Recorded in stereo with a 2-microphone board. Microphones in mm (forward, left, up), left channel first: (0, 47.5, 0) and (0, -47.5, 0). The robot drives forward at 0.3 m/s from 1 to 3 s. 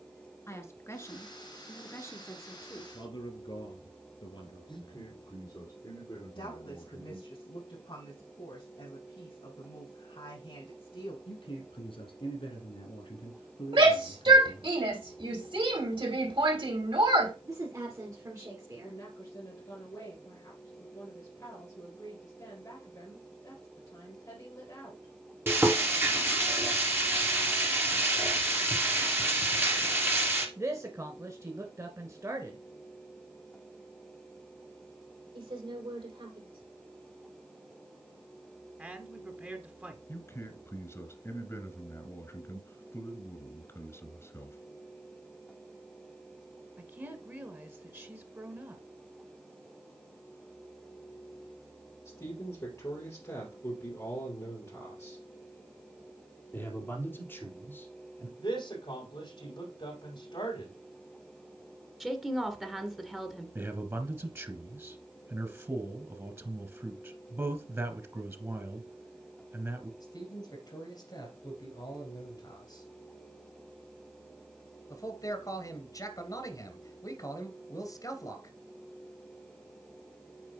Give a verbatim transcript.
I asked a question, and the question said so too. Mother of God, the wondrous. You can't please us any better than Doubtless the mistress looked upon this horse as a piece of the most high-handed steel. You can't please us any better than that, Washington. Mister Penis, you seem to be pointing north. This is absent from Shakespeare. When Nackerson had gone away, perhaps, with one of his pals who agreed to stand back of him, that's the time Teddy lit out. This accomplished, he looked up and started. He says no word had happened. And we prepared to fight. You can't please us any better than that, Washington, for the woman Clarissa herself. I can't realize that she's grown up. Stephen's victorious death would be all unknown to us. They have abundance of trees. And this accomplished, he looked up and started. Shaking off the hands that held him. They have abundance of trees, and are full of autumnal fruit, both that which grows wild, and that which... Stephen's victorious death would be all unknown to us. The folk there call him Jack of Nottingham. We call him Will Skelflock.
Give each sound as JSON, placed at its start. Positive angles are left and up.
{"t": 0.5, "sound": "a woman speaking", "side_deg": 30, "distance_m": 1.3}
{"t": 2.9, "sound": "a man speaking", "side_deg": 55, "distance_m": 1.9}
{"t": 4.7, "sound": "a man speaking", "side_deg": 35, "distance_m": 3.0}
{"t": 6.3, "sound": "a woman speaking", "side_deg": 60, "distance_m": 4.0}
{"t": 11.3, "sound": "a man speaking", "side_deg": 60, "distance_m": 3.5}
{"t": 13.7, "sound": "a shout", "side_deg": -70, "distance_m": 4.0}
{"t": 17.4, "sound": "a woman speaking", "side_deg": -40, "distance_m": 1.7}
{"t": 18.8, "sound": "a woman speaking", "side_deg": 35, "distance_m": 2.5}
{"t": 25.5, "sound": "frying", "side_deg": -25, "distance_m": 1.9}
{"t": 30.6, "sound": "a man speaking", "side_deg": -30, "distance_m": 1.2}
{"t": 35.3, "sound": "a woman speaking", "side_deg": -60, "distance_m": 4.5}
{"t": 38.8, "sound": "a man speaking", "side_deg": -15, "distance_m": 1.3}
{"t": 40.1, "sound": "a man speaking", "side_deg": 25, "distance_m": 1.2}
{"t": 46.8, "sound": "a woman speaking", "side_deg": -25, "distance_m": 1.3}
{"t": 52.0, "sound": "a man speaking", "side_deg": 35, "distance_m": 3.0}
{"t": 56.5, "sound": "a man speaking", "side_deg": 20, "distance_m": 2.5}
{"t": 58.4, "sound": "a man speaking", "side_deg": 55, "distance_m": 5.0}
{"t": 62.0, "sound": "a woman speaking", "side_deg": -5, "distance_m": 1.5}
{"t": 63.5, "sound": "a man speaking", "side_deg": -25, "distance_m": 1.2}
{"t": 70.0, "sound": "a man speaking", "side_deg": 40, "distance_m": 2.5}
{"t": 74.9, "sound": "a man speaking", "side_deg": 35, "distance_m": 1.6}